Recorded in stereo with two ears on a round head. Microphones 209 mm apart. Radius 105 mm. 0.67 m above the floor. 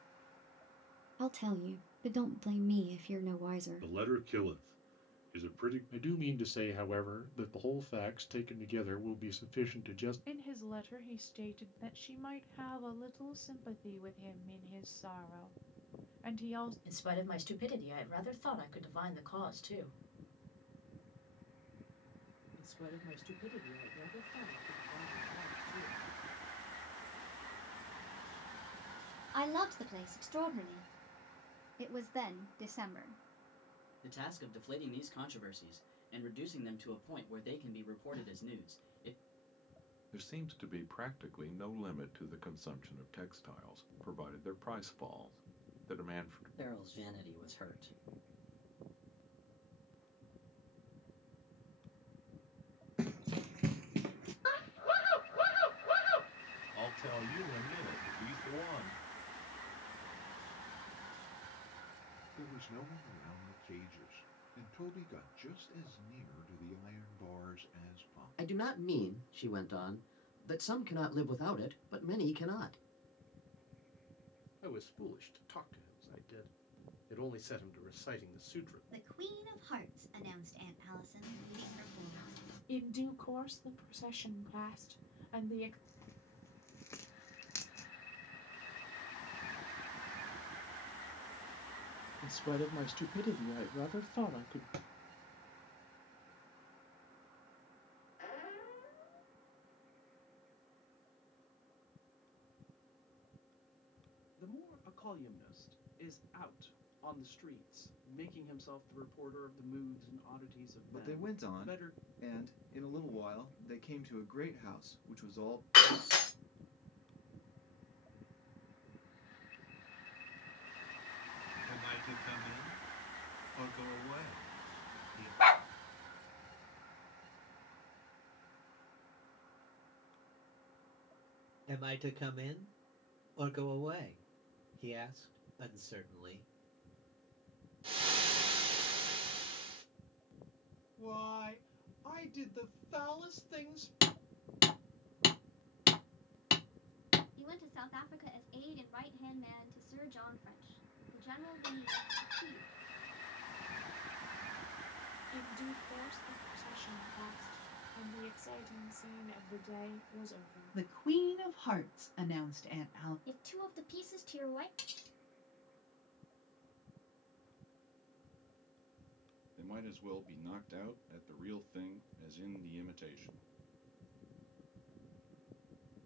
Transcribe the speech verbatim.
I'll tell you, but don't blame me if you're no wiser. The letter killeth is a pretty... I do mean to say, however, that the whole facts taken together will be sufficient to just... In his letter he stated that she might have a little sympathy with him in his sorrow. And he also... In spite of my stupidity, I rather thought I could divine the cause, too. In spite of my stupidity, I rather thought I could divine the cause, too. I loved the place extraordinarily. It was then December. The task of deflating these controversies and reducing them to a point where they can be reported as news. It there seems to be practically no limit to the consumption of textiles, provided their price falls. The demand for... Beryl's vanity was hurt. I'll tell you in a minute if he's the one. There was no one around the cages, and Toby got just as near to the iron bars as possible. I do not mean, she went on, that some cannot live without it, but many cannot. I was foolish to talk to him as I did. It only set him to reciting the sutra. The Queen of Hearts, announced Aunt Allison, leading her forward. In due course the procession passed, and the... Ex In spite of my stupidity, I rather thought I could... The more a colyumist is out on the streets, making himself the reporter of the moods and oddities of men. But they went on, better... and in a little while they came to a great house, which was all... Am I to come in or go away? He... Am I to come in or go away? He asked uncertainly. Why, I did the foulest things. He went to South Africa as aide and right-hand man to Sir John French, the general whom he succeeded. In due course the procession passed, and the exciting scene of the day was over. The Queen of Hearts, announced Aunt Al. If two of the pieces to your right... They might as well be knocked out at the real thing as in the imitation.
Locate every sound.
1.2 s a woman speaking: 30° right (ahead or behind), 0.6 m
3.8 s a man speaking: 45° right (ahead or behind), 1.2 m
5.9 s a man speaking: 25° left (ahead or behind), 0.8 m
10.3 s a woman speaking: 5° left (ahead or behind), 0.7 m
16.9 s a woman speaking: 60° left (ahead or behind), 1.9 m
22.6 s a woman speaking: 70° left (ahead or behind), 2 m
29.3 s a woman speaking: 20° right (ahead or behind), 1.0 m
31.8 s a woman speaking: 10° right (ahead or behind), 0.6 m
34.0 s a man speaking: 55° left (ahead or behind), 2 m
38.1 s a whoosh: 20° left (ahead or behind), 1.2 m
40.1 s a man speaking: centre (ahead or behind), 0.7 m
46.6 s a man speaking: 25° left (ahead or behind), 0.9 m
53.0 s running footsteps: centre (ahead or behind), 0.6 m; by 54.4 s 55° right (ahead or behind), 1.1 m
54.5 s a scream: 45° left (ahead or behind), 1.6 m
56.7 s a man speaking: 40° left (ahead or behind), 1.5 m
62.4 s a man speaking: 35° left (ahead or behind), 0.8 m
68.4 s a man speaking: 65° left (ahead or behind), 1.3 m
74.6 s a man speaking: 45° left (ahead or behind), 1.0 m
78.9 s a woman speaking: 50° right (ahead or behind), 1.3 m
81.2 s whispering: 60° left (ahead or behind), 1.4 m
82.7 s a woman speaking: 55° left (ahead or behind), 1.6 m
85.8 s tearing paper: 10° left (ahead or behind), 0.6 m
92.2 s a woman speaking: 20° left (ahead or behind), 0.8 m
94.7 s a thud: 45° right (ahead or behind), 0.8 m
98.2 s a squeak: 30° left (ahead or behind), 0.5 m
104.4 s a woman speaking: 35° left (ahead or behind), 1.2 m
110.9 s a man speaking: 45° left (ahead or behind), 0.7 m
115.7 s breaking glass: 75° left (ahead or behind), 1.6 m
121.7 s a man speaking: 70° left (ahead or behind), 2 m
125.4 s a dog barking: 80° left, 2 m
131.7 s a man speaking: 25° right (ahead or behind), 0.8 m
137.8 s frying: 25° right (ahead or behind), 1.0 m
141.0 s a woman speaking: 25° left (ahead or behind), 1.2 m
144.0 s hammering: 40° left (ahead or behind), 1.0 m
147.4 s a woman speaking: 60° left (ahead or behind), 1.6 m
151.6 s laughter: 60° left (ahead or behind), 2.0 m
155.3 s a woman speaking: 25° left (ahead or behind), 1.3 m
160.7 s a woman speaking: 50° left (ahead or behind), 1.1 m
163.3 s a woman speaking: 40° left (ahead or behind), 1.6 m
164.8 s cutlery clinking: 70° left (ahead or behind), 2 m
169.6 s a man speaking: 35° right (ahead or behind), 0.9 m